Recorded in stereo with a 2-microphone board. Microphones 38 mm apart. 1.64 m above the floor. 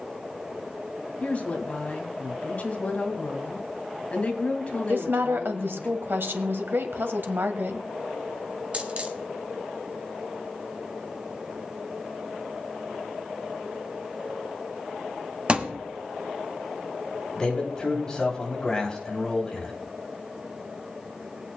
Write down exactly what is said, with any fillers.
Years went by, and inches went outgrown, and they grew till they This matter of the school question was a great puzzle to Margaret. David threw himself on the grass and rolled in it.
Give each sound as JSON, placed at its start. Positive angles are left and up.
{"t": 1.2, "sound": "a woman speaking", "side_deg": 35, "distance_m": 2.0}
{"t": 4.9, "sound": "a woman speaking", "side_deg": -70, "distance_m": 1.5}
{"t": 8.7, "sound": "a dropped coin", "side_deg": -30, "distance_m": 1.2}
{"t": 15.5, "sound": "a thud", "side_deg": -30, "distance_m": 1.0}
{"t": 17.4, "sound": "a man speaking", "side_deg": 15, "distance_m": 3.0}